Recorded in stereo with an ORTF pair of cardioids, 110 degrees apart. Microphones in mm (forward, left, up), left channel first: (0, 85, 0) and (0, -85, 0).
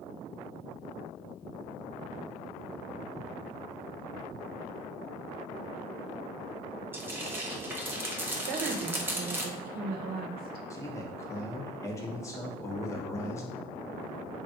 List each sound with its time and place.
6.9 s frying: 10° right, 0.7 m
8.5 s a woman speaking: 65° right, 0.9 m
10.7 s a man speaking: 20° left, 0.9 m